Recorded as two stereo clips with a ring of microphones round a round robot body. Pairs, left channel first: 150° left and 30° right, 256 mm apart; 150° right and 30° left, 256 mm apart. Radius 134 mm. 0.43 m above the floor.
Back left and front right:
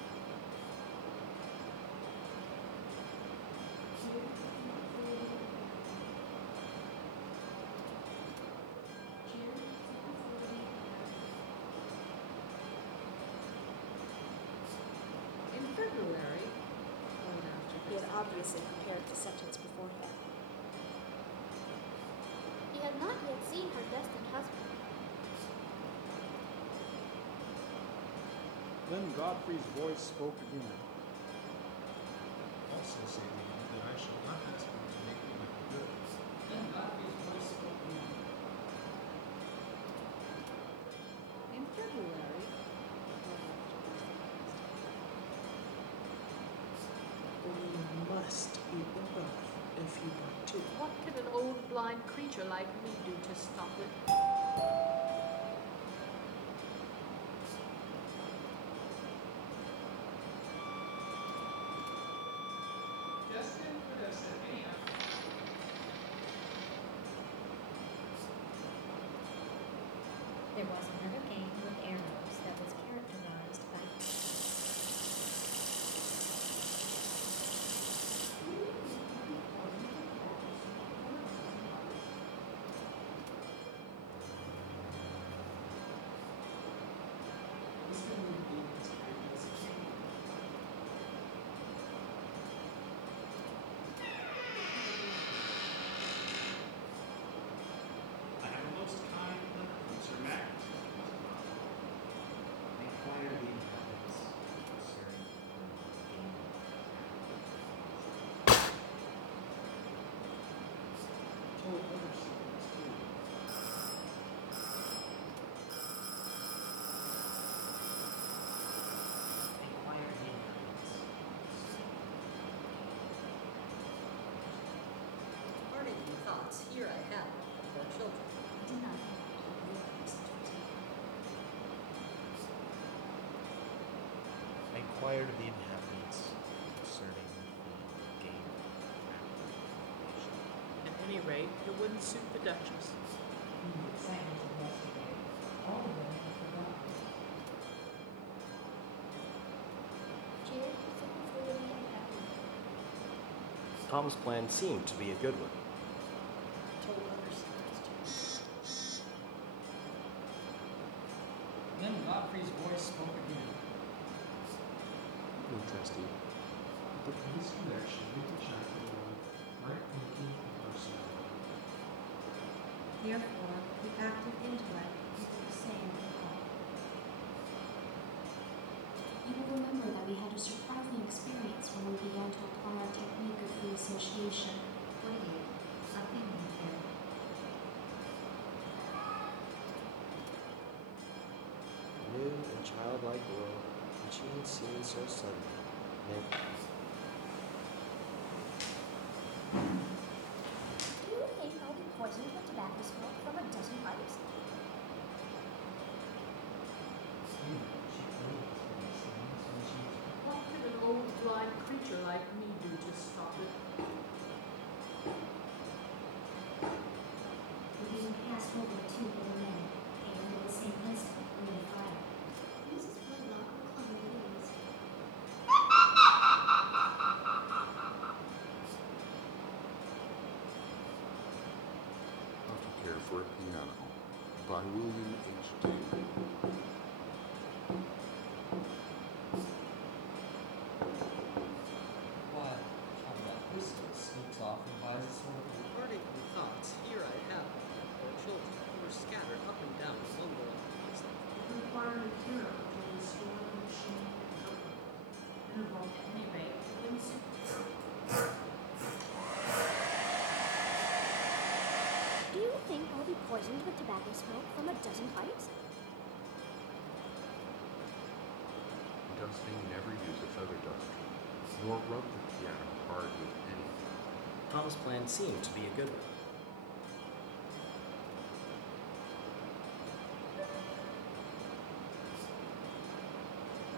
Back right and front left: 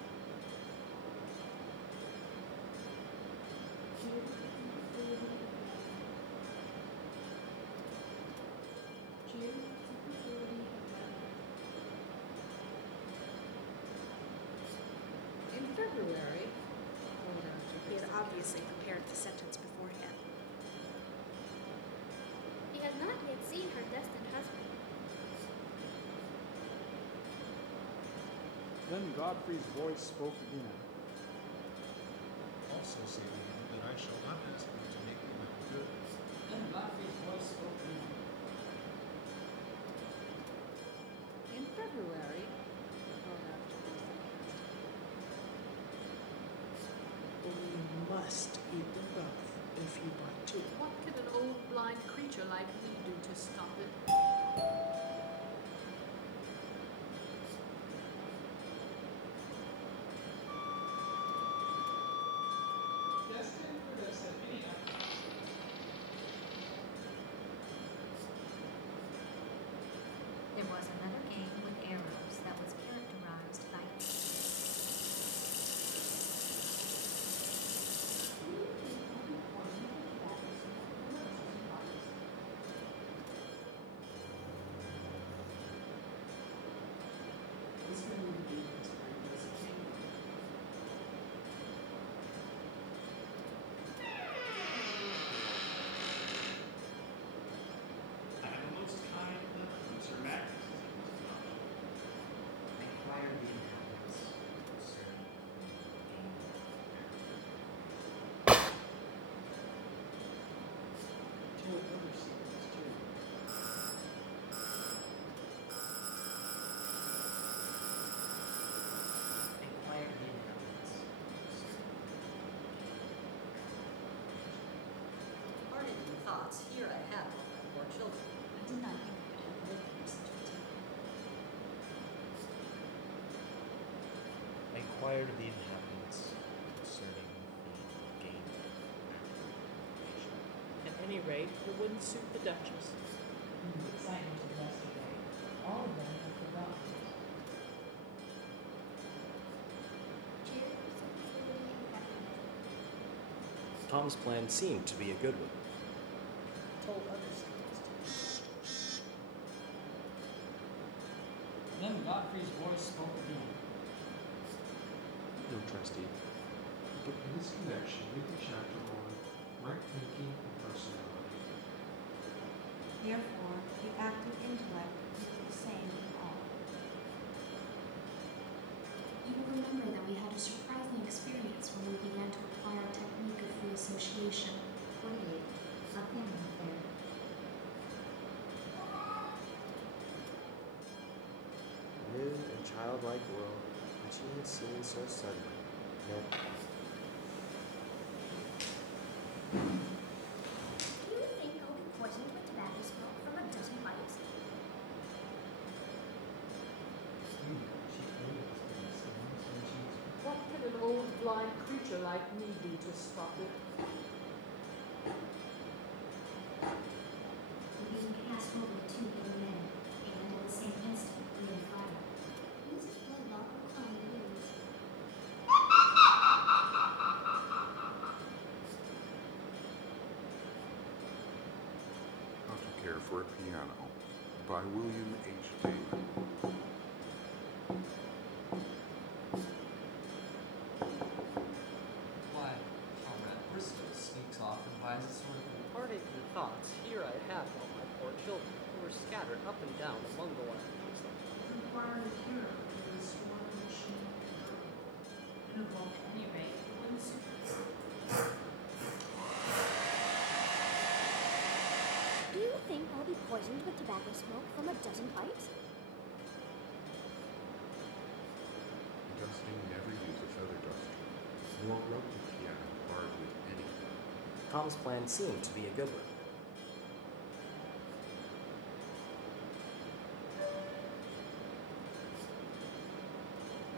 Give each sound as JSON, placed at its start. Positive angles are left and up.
{"t": 4.0, "sound": "a woman speaking", "azimuth_deg": 160, "distance_m": 7.0}
{"t": 9.3, "sound": "a woman speaking", "azimuth_deg": 140, "distance_m": 5.5}
{"t": 15.5, "sound": "a woman speaking", "azimuth_deg": 175, "distance_m": 1.8}
{"t": 17.9, "sound": "a woman speaking", "azimuth_deg": -150, "distance_m": 1.0}
{"t": 22.7, "sound": "a woman speaking", "azimuth_deg": -100, "distance_m": 1.5}
{"t": 28.9, "sound": "a man speaking", "azimuth_deg": -90, "distance_m": 0.9}
{"t": 32.7, "sound": "a man speaking", "azimuth_deg": 180, "distance_m": 1.9}
{"t": 36.5, "sound": "a man speaking", "azimuth_deg": 100, "distance_m": 5.0}
{"t": 41.5, "sound": "a woman speaking", "azimuth_deg": -65, "distance_m": 1.3}
{"t": 47.4, "sound": "a woman speaking", "azimuth_deg": -175, "distance_m": 1.3}
{"t": 50.8, "sound": "a woman speaking", "azimuth_deg": 55, "distance_m": 1.5}
{"t": 54.1, "sound": "a doorbell", "azimuth_deg": -25, "distance_m": 6.5}
{"t": 60.5, "sound": "a flute", "azimuth_deg": 55, "distance_m": 3.0}
{"t": 63.3, "sound": "a woman speaking", "azimuth_deg": 145, "distance_m": 6.5}
{"t": 64.8, "sound": "a dropped coin", "azimuth_deg": -80, "distance_m": 3.5}
{"t": 70.5, "sound": "a woman speaking", "azimuth_deg": -150, "distance_m": 1.8}
{"t": 74.0, "sound": "a running tap", "azimuth_deg": -125, "distance_m": 2.5}
{"t": 78.4, "sound": "a woman speaking", "azimuth_deg": 95, "distance_m": 2.5}
{"t": 84.0, "sound": "a microwave", "azimuth_deg": 150, "distance_m": 1.3}
{"t": 87.8, "sound": "a woman speaking", "azimuth_deg": -30, "distance_m": 7.0}
{"t": 94.0, "sound": "a squeak", "azimuth_deg": 125, "distance_m": 5.0}
{"t": 98.4, "sound": "a man speaking", "azimuth_deg": -90, "distance_m": 4.5}
{"t": 102.8, "sound": "a man speaking", "azimuth_deg": -145, "distance_m": 6.5}
{"t": 108.5, "sound": "a gunshot", "azimuth_deg": 115, "distance_m": 0.8}
{"t": 111.5, "sound": "a man speaking", "azimuth_deg": 85, "distance_m": 8.0}
{"t": 113.5, "sound": "a doorbell", "azimuth_deg": 45, "distance_m": 3.0}
{"t": 119.6, "sound": "a man speaking", "azimuth_deg": 160, "distance_m": 3.0}
{"t": 125.7, "sound": "a man speaking", "azimuth_deg": 10, "distance_m": 2.5}
{"t": 128.6, "sound": "a woman speaking", "azimuth_deg": 125, "distance_m": 3.5}
{"t": 134.7, "sound": "a man speaking", "azimuth_deg": -90, "distance_m": 1.5}
{"t": 140.8, "sound": "a woman speaking", "azimuth_deg": -20, "distance_m": 1.3}
{"t": 143.6, "sound": "a woman speaking", "azimuth_deg": 95, "distance_m": 3.0}
{"t": 150.4, "sound": "a woman speaking", "azimuth_deg": 40, "distance_m": 2.5}
{"t": 153.9, "sound": "a man speaking", "azimuth_deg": 70, "distance_m": 1.0}
{"t": 156.7, "sound": "a man speaking", "azimuth_deg": -45, "distance_m": 2.5}
{"t": 158.0, "sound": "a phone buzzing", "azimuth_deg": 40, "distance_m": 1.0}
{"t": 161.8, "sound": "a man speaking", "azimuth_deg": -85, "distance_m": 3.0}
{"t": 165.4, "sound": "a man speaking", "azimuth_deg": -70, "distance_m": 1.3}
{"t": 167.2, "sound": "a man speaking", "azimuth_deg": -60, "distance_m": 4.0}
{"t": 173.0, "sound": "a woman speaking", "azimuth_deg": 20, "distance_m": 3.5}
{"t": 179.2, "sound": "a woman speaking", "azimuth_deg": 80, "distance_m": 3.5}
{"t": 185.0, "sound": "a woman speaking", "azimuth_deg": -45, "distance_m": 5.0}
{"t": 188.7, "sound": "a cat meowing", "azimuth_deg": -80, "distance_m": 5.0}
{"t": 192.0, "sound": "a man speaking", "azimuth_deg": -80, "distance_m": 1.4}
{"t": 196.3, "sound": "footsteps", "azimuth_deg": 140, "distance_m": 7.0}
{"t": 201.0, "sound": "a woman speaking", "azimuth_deg": -105, "distance_m": 2.5}
{"t": 207.4, "sound": "a man speaking", "azimuth_deg": 175, "distance_m": 9.0}
{"t": 210.2, "sound": "a woman speaking", "azimuth_deg": 135, "distance_m": 1.8}
{"t": 213.8, "sound": "dishes clattering", "azimuth_deg": -150, "distance_m": 6.0}
{"t": 217.8, "sound": "a woman speaking", "azimuth_deg": 175, "distance_m": 6.5}
{"t": 222.7, "sound": "a woman speaking", "azimuth_deg": -75, "distance_m": 4.5}
{"t": 225.5, "sound": "a scream", "azimuth_deg": -120, "distance_m": 4.0}
{"t": 232.5, "sound": "a man speaking", "azimuth_deg": 105, "distance_m": 0.9}
{"t": 235.6, "sound": "knocking", "azimuth_deg": -55, "distance_m": 1.5}
{"t": 242.3, "sound": "a man speaking", "azimuth_deg": -145, "distance_m": 3.0}
{"t": 245.7, "sound": "a man speaking", "azimuth_deg": 115, "distance_m": 1.2}
{"t": 251.3, "sound": "a woman speaking", "azimuth_deg": -110, "distance_m": 7.0}
{"t": 255.9, "sound": "a woman speaking", "azimuth_deg": -165, "distance_m": 4.0}
{"t": 257.4, "sound": "sawing", "azimuth_deg": -5, "distance_m": 6.5}
{"t": 259.0, "sound": "a hair dryer", "azimuth_deg": 50, "distance_m": 3.5}
{"t": 262.3, "sound": "a woman speaking", "azimuth_deg": 0, "distance_m": 0.8}
{"t": 269.1, "sound": "a man speaking", "azimuth_deg": 65, "distance_m": 1.5}
{"t": 274.5, "sound": "a man speaking", "azimuth_deg": 135, "distance_m": 1.3}
{"t": 280.4, "sound": "a piano", "azimuth_deg": 50, "distance_m": 4.0}